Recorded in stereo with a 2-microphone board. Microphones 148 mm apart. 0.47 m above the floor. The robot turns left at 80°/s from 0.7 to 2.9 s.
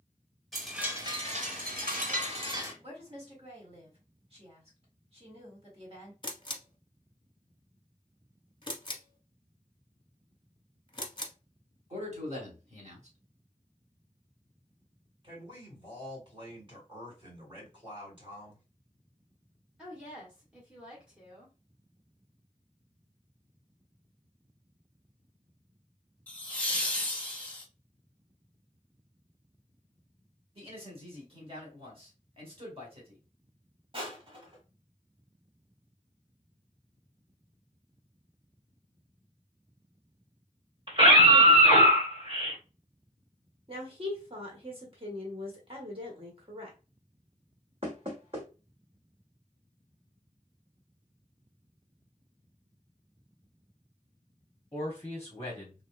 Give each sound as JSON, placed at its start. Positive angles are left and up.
{"t": 0.5, "sound": "a chime", "azimuth_deg": 0, "distance_m": 0.9}
{"t": 2.8, "sound": "a woman speaking", "side_deg": -45, "distance_m": 1.6}
{"t": 6.2, "sound": "a camera shutter", "side_deg": 35, "distance_m": 0.7}
{"t": 11.9, "sound": "a man speaking", "side_deg": -50, "distance_m": 1.4}
{"t": 15.2, "sound": "a man speaking", "side_deg": -35, "distance_m": 2.0}
{"t": 19.8, "sound": "a woman speaking", "side_deg": -5, "distance_m": 1.3}
{"t": 26.3, "sound": "laughter", "side_deg": 10, "distance_m": 0.8}
{"t": 30.6, "sound": "a man speaking", "side_deg": -40, "distance_m": 1.6}
{"t": 33.9, "sound": "crushing", "side_deg": -35, "distance_m": 1.9}
{"t": 40.9, "sound": "a scream", "side_deg": -40, "distance_m": 1.6}
{"t": 43.7, "sound": "a woman speaking", "side_deg": -40, "distance_m": 1.3}
{"t": 47.8, "sound": "knocking", "side_deg": -45, "distance_m": 1.3}
{"t": 54.7, "sound": "a man speaking", "side_deg": 20, "distance_m": 1.0}